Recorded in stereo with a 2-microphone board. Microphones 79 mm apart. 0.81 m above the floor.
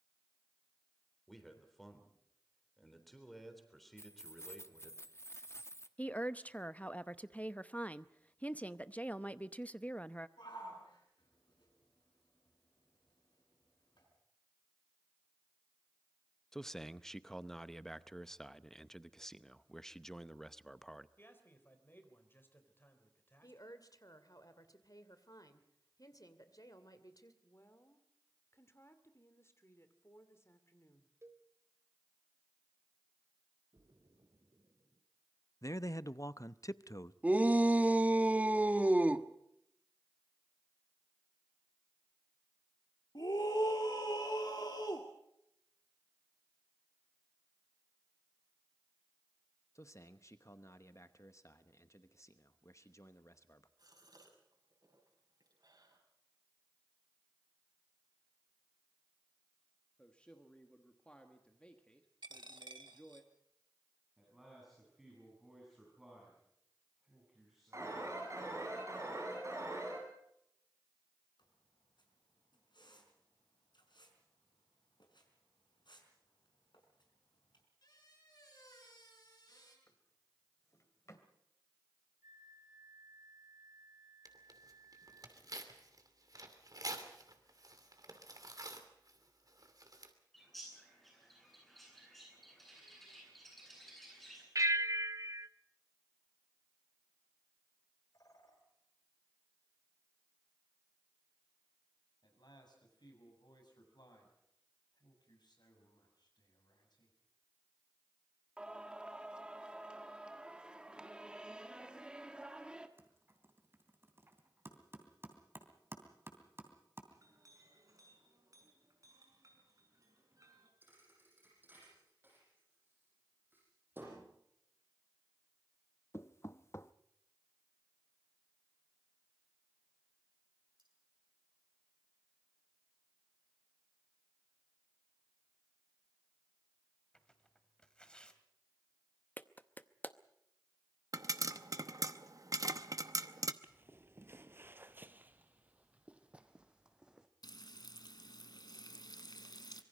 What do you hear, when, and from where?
1.3 s a man speaking: centre (ahead or behind), 3.5 m
4.0 s keys jangling: 35° left (ahead or behind), 0.9 m
6.0 s a woman speaking: 20° left (ahead or behind), 0.7 m
10.4 s a shout: 85° left, 10 m
16.5 s a man speaking: 5° left (ahead or behind), 0.7 m
21.2 s a man speaking: 30° left (ahead or behind), 3.5 m
23.4 s a woman speaking: 55° left (ahead or behind), 2.5 m
27.4 s a woman speaking: 35° left (ahead or behind), 2.5 m
31.2 s a cowbell: 40° right (ahead or behind), 2 m
33.7 s a splash: 80° right, 2.5 m
35.6 s a man speaking: 45° left (ahead or behind), 0.6 m
37.2 s a shout: 20° right (ahead or behind), 1.1 m
43.1 s a scream: 65° left (ahead or behind), 2 m
49.8 s a man speaking: 40° left (ahead or behind), 1.1 m
53.8 s a gasp: 65° right (ahead or behind), 6 m
60.0 s a man speaking: 15° left (ahead or behind), 1.7 m
62.2 s a dropped coin: 75° right (ahead or behind), 1.7 m
64.2 s a man speaking: 5° right (ahead or behind), 8.5 m
67.7 s an alarm: 45° right (ahead or behind), 9 m
71.4 s a squeak: 90° left, 4.5 m
77.8 s a squeak: 60° left (ahead or behind), 6.5 m
79.9 s a drawer: 40° left (ahead or behind), 2.5 m
82.2 s a flute: 55° right (ahead or behind), 4 m
84.2 s tearing paper: 55° right (ahead or behind), 2.5 m
90.3 s a bird: 5° left (ahead or behind), 9.5 m
94.5 s a bell: 50° right (ahead or behind), 0.7 m
98.1 s a bird: 50° left (ahead or behind), 9 m
102.2 s a man speaking: 70° left (ahead or behind), 7 m
108.6 s singing: 10° right (ahead or behind), 1.7 m
113.0 s typing on a keyboard: 35° right (ahead or behind), 2.5 m
117.1 s a clink: 50° right (ahead or behind), 6 m
120.8 s a thud: 30° right (ahead or behind), 9 m
126.1 s knocking: 35° left (ahead or behind), 0.6 m
130.8 s cutlery clinking: 80° right, 6.5 m
137.1 s tearing paper: 10° left (ahead or behind), 1.8 m
139.4 s a clap: 25° left (ahead or behind), 0.7 m
141.1 s a pop: 50° right (ahead or behind), 0.8 m
143.6 s footsteps: 30° right (ahead or behind), 1.0 m; by 147.3 s 10° right (ahead or behind), 2.5 m
147.4 s frying: 65° left (ahead or behind), 1.5 m